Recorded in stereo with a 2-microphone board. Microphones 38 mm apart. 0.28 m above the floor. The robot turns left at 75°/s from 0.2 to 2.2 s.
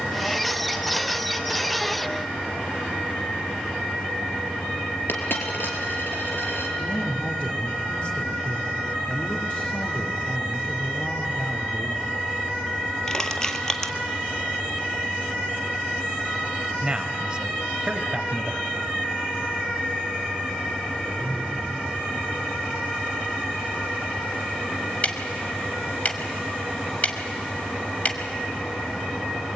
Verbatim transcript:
Man halted in the casting pit and looked soberly down into the long valley below. "Now," he said, "carry it back into the herd."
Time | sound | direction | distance
5.1 | a dropped coin | 75° left (ahead or behind) | 3 m
6.8 | a man speaking | 45° left (ahead or behind) | 3 m
13.1 | crushing | 15° left (ahead or behind) | 1.6 m
16.8 | a man speaking | 30° right (ahead or behind) | 1.3 m
20.9 | a whoosh | 10° left (ahead or behind) | 2.5 m
25.0 | ticking | 40° left (ahead or behind) | 1.9 m